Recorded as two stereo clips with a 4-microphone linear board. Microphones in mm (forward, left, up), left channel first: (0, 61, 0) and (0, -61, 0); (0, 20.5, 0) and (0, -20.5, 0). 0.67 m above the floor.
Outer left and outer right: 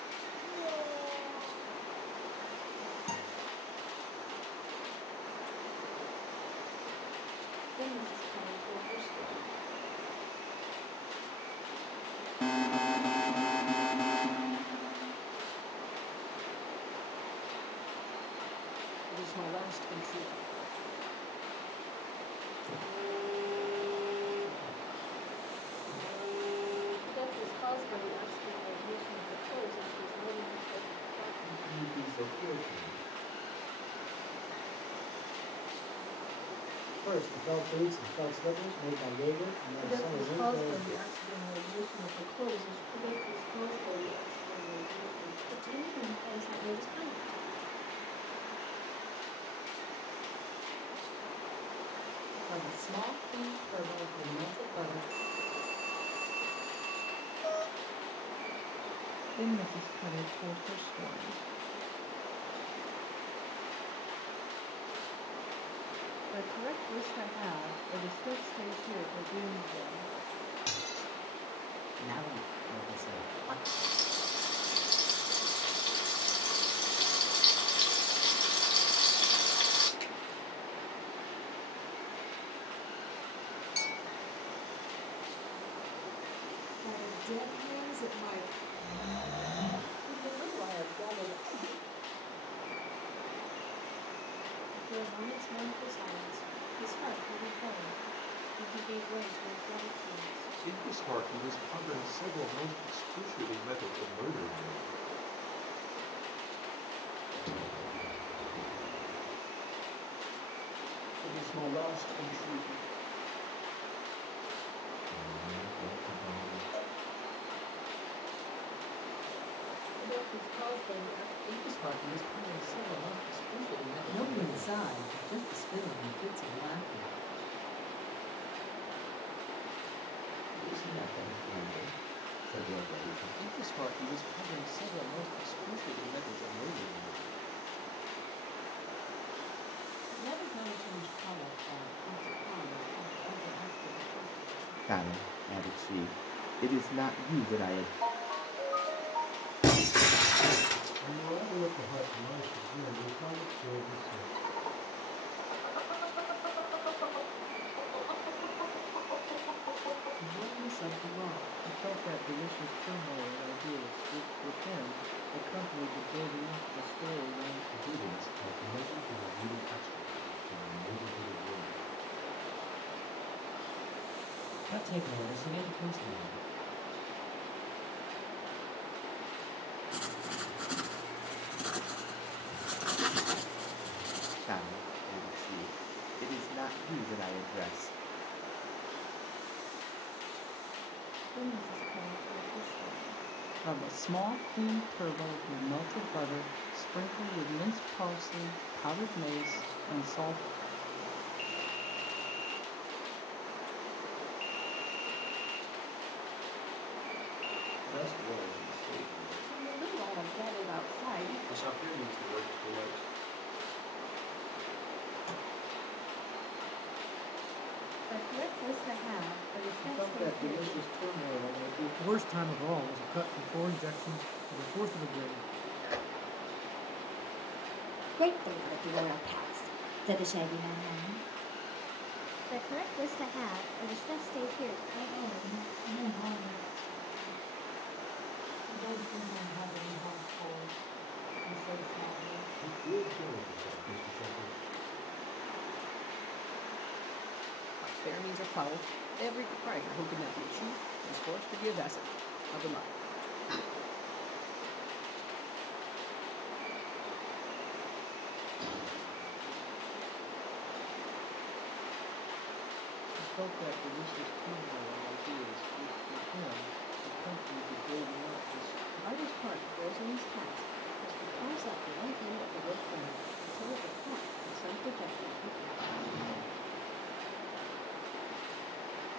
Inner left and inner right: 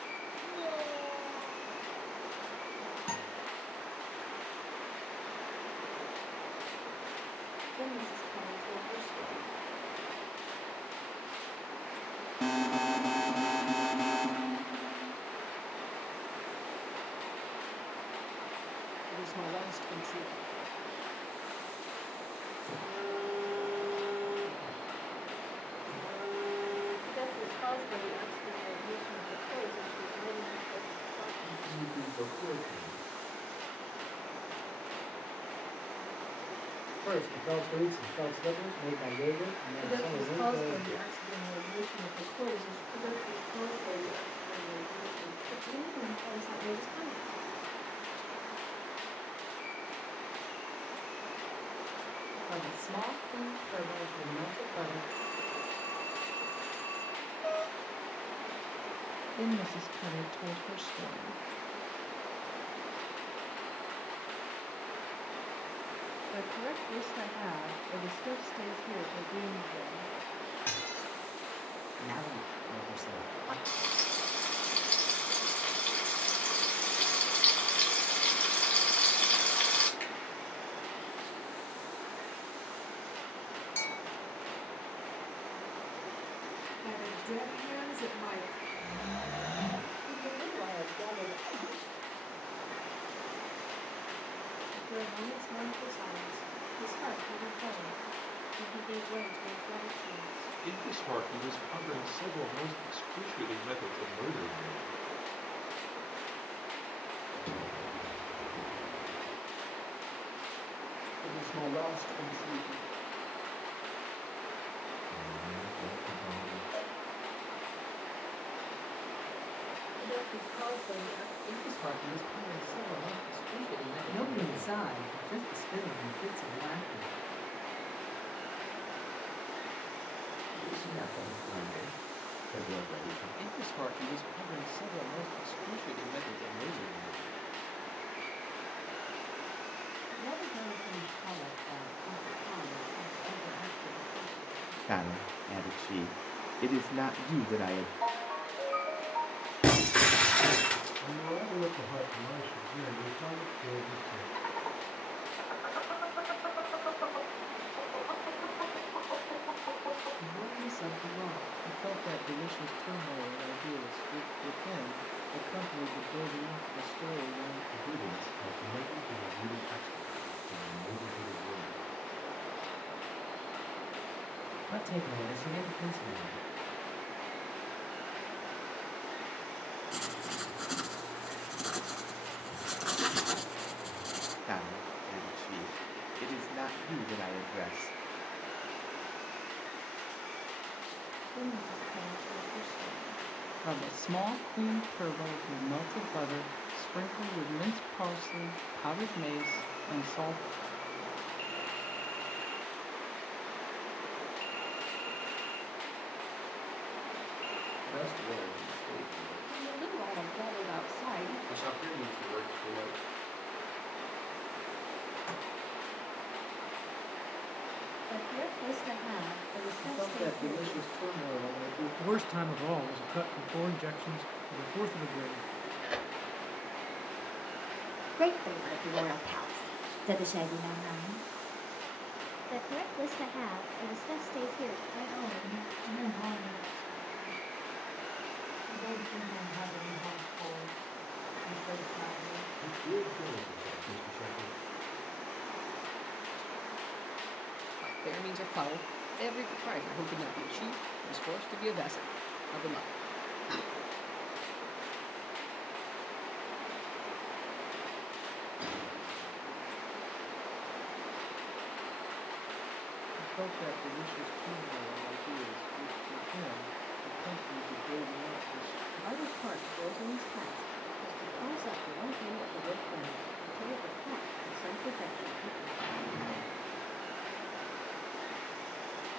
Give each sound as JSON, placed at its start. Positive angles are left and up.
{"t": 0.4, "sound": "a man speaking", "side_deg": -30, "distance_m": 0.5}
{"t": 3.1, "sound": "a guitar", "side_deg": 70, "distance_m": 2.5}
{"t": 7.8, "sound": "a woman speaking", "side_deg": -60, "distance_m": 2.0}
{"t": 12.4, "sound": "an alarm", "side_deg": 5, "distance_m": 0.9}
{"t": 19.1, "sound": "a man speaking", "side_deg": 0, "distance_m": 0.9}
{"t": 22.6, "sound": "a phone buzzing", "side_deg": -80, "distance_m": 1.3}
{"t": 27.1, "sound": "a woman speaking", "side_deg": 45, "distance_m": 1.3}
{"t": 31.4, "sound": "a man speaking", "side_deg": 75, "distance_m": 2.0}
{"t": 37.0, "sound": "a man speaking", "side_deg": 60, "distance_m": 3.0}
{"t": 39.8, "sound": "a woman speaking", "side_deg": 5, "distance_m": 2.0}
{"t": 42.9, "sound": "a woman speaking", "side_deg": -65, "distance_m": 3.0}
{"t": 45.5, "sound": "a woman speaking", "side_deg": -65, "distance_m": 2.5}
{"t": 52.5, "sound": "a woman speaking", "side_deg": -50, "distance_m": 2.0}
{"t": 55.1, "sound": "a phone ringing", "side_deg": 70, "distance_m": 3.5}
{"t": 57.4, "sound": "a doorbell", "side_deg": 30, "distance_m": 1.6}
{"t": 59.4, "sound": "a woman speaking", "side_deg": -15, "distance_m": 0.5}
{"t": 66.3, "sound": "a woman speaking", "side_deg": -20, "distance_m": 0.9}
{"t": 70.7, "sound": "dishes clattering", "side_deg": 70, "distance_m": 2.5}
{"t": 72.0, "sound": "a man speaking", "side_deg": -20, "distance_m": 0.8}
{"t": 73.7, "sound": "frying", "side_deg": 45, "distance_m": 2.5}
{"t": 80.0, "sound": "a finger snap", "side_deg": 50, "distance_m": 5.0}
{"t": 83.8, "sound": "a bell", "side_deg": 75, "distance_m": 2.5}
{"t": 86.8, "sound": "a woman speaking", "side_deg": 55, "distance_m": 5.5}
{"t": 88.7, "sound": "snoring", "side_deg": 80, "distance_m": 4.5}
{"t": 90.1, "sound": "a woman speaking", "side_deg": -25, "distance_m": 2.5}
{"t": 91.4, "sound": "a cupboard door", "side_deg": -90, "distance_m": 0.6}
{"t": 94.7, "sound": "a woman speaking", "side_deg": -55, "distance_m": 1.5}
{"t": 100.6, "sound": "a man speaking", "side_deg": -30, "distance_m": 1.4}
{"t": 107.3, "sound": "a sliding door", "side_deg": 45, "distance_m": 1.3}
{"t": 111.2, "sound": "a man speaking", "side_deg": 75, "distance_m": 4.5}
{"t": 115.1, "sound": "a man speaking", "side_deg": 65, "distance_m": 3.5}
{"t": 116.7, "sound": "a cowbell", "side_deg": 50, "distance_m": 5.0}
{"t": 120.0, "sound": "a woman speaking", "side_deg": 45, "distance_m": 3.0}
{"t": 121.5, "sound": "a man speaking", "side_deg": 40, "distance_m": 3.0}
{"t": 124.1, "sound": "a woman speaking", "side_deg": 50, "distance_m": 1.6}
{"t": 130.5, "sound": "a man speaking", "side_deg": 75, "distance_m": 4.5}
{"t": 133.4, "sound": "a man speaking", "side_deg": 30, "distance_m": 0.7}
{"t": 140.1, "sound": "a woman speaking", "side_deg": 60, "distance_m": 1.6}
{"t": 144.9, "sound": "a man speaking", "side_deg": 25, "distance_m": 0.5}
{"t": 148.0, "sound": "a ringtone", "side_deg": -40, "distance_m": 2.5}
{"t": 149.6, "sound": "breaking glass", "side_deg": 30, "distance_m": 2.5}
{"t": 151.0, "sound": "a man speaking", "side_deg": 50, "distance_m": 5.0}
{"t": 154.3, "sound": "laughter", "side_deg": 60, "distance_m": 4.5}
{"t": 160.2, "sound": "a woman speaking", "side_deg": 0, "distance_m": 1.2}
{"t": 161.7, "sound": "a man speaking", "side_deg": -15, "distance_m": 0.5}
{"t": 167.7, "sound": "a man speaking", "side_deg": 65, "distance_m": 3.0}
{"t": 174.7, "sound": "a man speaking", "side_deg": 80, "distance_m": 4.5}
{"t": 179.9, "sound": "writing", "side_deg": -10, "distance_m": 1.4}
{"t": 184.5, "sound": "a man speaking", "side_deg": 25, "distance_m": 0.8}
{"t": 191.3, "sound": "a woman speaking", "side_deg": 20, "distance_m": 0.6}
{"t": 193.6, "sound": "a woman speaking", "side_deg": 30, "distance_m": 0.7}
{"t": 199.4, "sound": "a microwave", "side_deg": 55, "distance_m": 3.0}
{"t": 201.4, "sound": "a phone ringing", "side_deg": 70, "distance_m": 2.0}
{"t": 207.9, "sound": "a man speaking", "side_deg": 60, "distance_m": 1.6}
{"t": 209.5, "sound": "a woman speaking", "side_deg": -15, "distance_m": 1.2}
{"t": 211.5, "sound": "a man speaking", "side_deg": -45, "distance_m": 1.8}
{"t": 215.3, "sound": "chopping", "side_deg": 55, "distance_m": 5.0}
{"t": 218.1, "sound": "a woman speaking", "side_deg": -10, "distance_m": 1.3}
{"t": 219.8, "sound": "a man speaking", "side_deg": 45, "distance_m": 1.5}
{"t": 222.0, "sound": "a man speaking", "side_deg": -25, "distance_m": 0.5}
{"t": 225.8, "sound": "tearing paper", "side_deg": -25, "distance_m": 0.8}
{"t": 228.2, "sound": "a woman speaking", "side_deg": -55, "distance_m": 1.1}
{"t": 232.5, "sound": "a woman speaking", "side_deg": 0, "distance_m": 0.6}
{"t": 234.9, "sound": "a woman speaking", "side_deg": 65, "distance_m": 5.0}
{"t": 238.7, "sound": "a woman speaking", "side_deg": 75, "distance_m": 4.0}
{"t": 242.6, "sound": "a man speaking", "side_deg": 35, "distance_m": 1.3}
{"t": 247.8, "sound": "a man speaking", "side_deg": 20, "distance_m": 0.6}
{"t": 253.5, "sound": "a cough", "side_deg": -5, "distance_m": 2.5}
{"t": 258.6, "sound": "a gunshot", "side_deg": -40, "distance_m": 0.8}
{"t": 263.2, "sound": "a man speaking", "side_deg": -35, "distance_m": 0.7}
{"t": 268.9, "sound": "a woman speaking", "side_deg": -35, "distance_m": 1.5}
{"t": 275.8, "sound": "a zipper", "side_deg": 35, "distance_m": 3.0}